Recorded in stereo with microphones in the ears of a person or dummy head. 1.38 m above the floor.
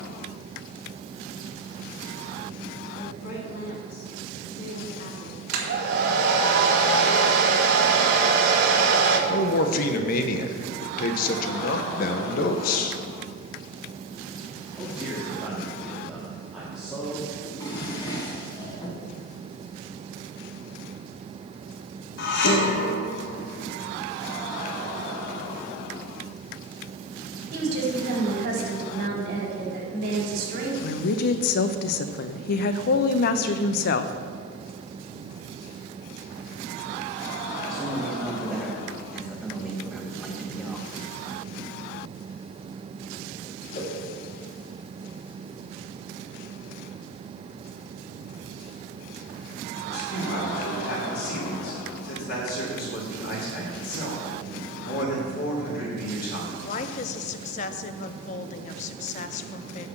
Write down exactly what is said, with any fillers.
No morphine maniac takes such a knockdown dose. Oh dear, I'm so... He was just becoming accustomed to the mountain etiquette that demands strength. By rigid self-discipline, he had wholly mastered himself. Life is a successive unfolding of success from failure.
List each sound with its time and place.
3.0 s a woman speaking: 50° left (ahead or behind), 2.5 m
5.5 s a hair dryer: 60° right (ahead or behind), 2.5 m
9.3 s a man speaking: 60° left (ahead or behind), 1.1 m
14.8 s a man speaking: centre (ahead or behind), 2.5 m
17.4 s a drawer: 25° left (ahead or behind), 2.5 m
22.2 s dishes clattering: 75° left (ahead or behind), 1.8 m
27.5 s a woman speaking: 60° right (ahead or behind), 4.5 m
30.8 s a woman speaking: 65° left (ahead or behind), 0.7 m
37.6 s a man speaking: centre (ahead or behind), 2.5 m
43.7 s a whoosh: 45° left (ahead or behind), 2.5 m
49.8 s a man speaking: 65° left (ahead or behind), 3.5 m
56.6 s a woman speaking: 45° left (ahead or behind), 0.7 m